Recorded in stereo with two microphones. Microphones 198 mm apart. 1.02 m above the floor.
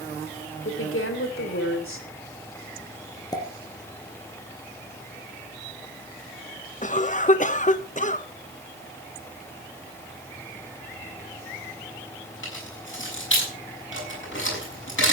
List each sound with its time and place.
0.7 s a woman speaking: 80° left, 3 m
3.3 s a pop: 20° left (ahead or behind), 2.5 m
6.8 s a cough: 35° left (ahead or behind), 1.1 m
12.4 s keys jangling: 65° left (ahead or behind), 6.5 m